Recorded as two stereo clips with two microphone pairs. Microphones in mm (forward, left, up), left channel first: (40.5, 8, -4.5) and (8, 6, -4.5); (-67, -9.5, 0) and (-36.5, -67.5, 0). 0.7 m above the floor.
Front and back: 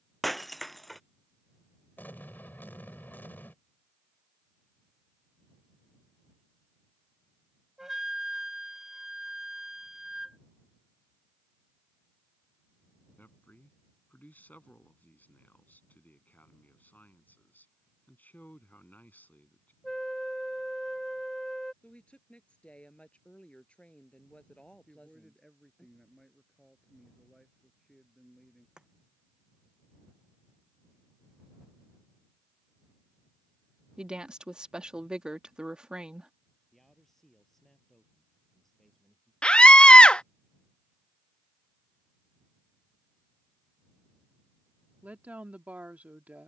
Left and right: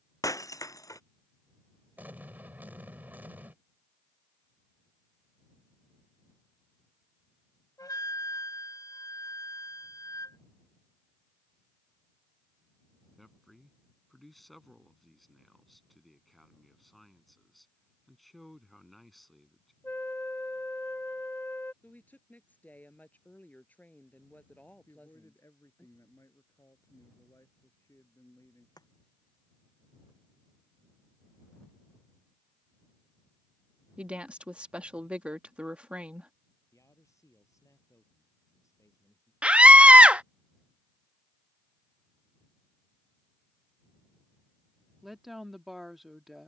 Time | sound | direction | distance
0.2 | breaking glass | 90° left | ?
2.0 | an explosion | straight ahead | ?
7.8 | a flute | 105° left | ?
13.2 | a man speaking | 30° left | ?
19.8 | a flute | 70° left | ?
21.8 | a woman speaking | 55° left | ?
24.9 | a man speaking | 85° left | ?
28.8 | chopping | 115° left | ?
34.0 | a woman speaking | 125° right | ?
36.7 | a man speaking | 80° left | ?
39.4 | a scream | 10° right | ?
45.0 | a woman speaking | 145° right | ?